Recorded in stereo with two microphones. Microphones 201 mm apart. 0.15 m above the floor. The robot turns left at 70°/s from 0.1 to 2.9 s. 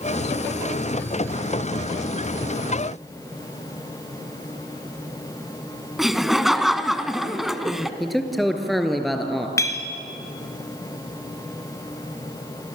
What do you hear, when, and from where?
6.0 s laughter: centre (ahead or behind), 1.1 m
8.0 s a man speaking: centre (ahead or behind), 2 m
9.6 s a clink: 15° left (ahead or behind), 1.7 m